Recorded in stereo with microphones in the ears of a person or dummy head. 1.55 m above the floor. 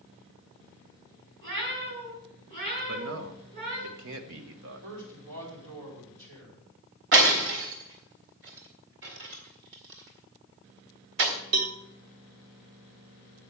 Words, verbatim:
But no, it can't be, he thought. First, he bought the door with a chair.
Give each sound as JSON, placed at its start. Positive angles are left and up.
{"t": 1.4, "sound": "a cat meowing", "side_deg": -60, "distance_m": 4.0}
{"t": 2.9, "sound": "a man speaking", "side_deg": -65, "distance_m": 1.2}
{"t": 4.8, "sound": "a man speaking", "side_deg": -75, "distance_m": 7.5}
{"t": 7.1, "sound": "breaking glass", "side_deg": -60, "distance_m": 2.0}
{"t": 11.5, "sound": "a cowbell", "side_deg": -45, "distance_m": 0.8}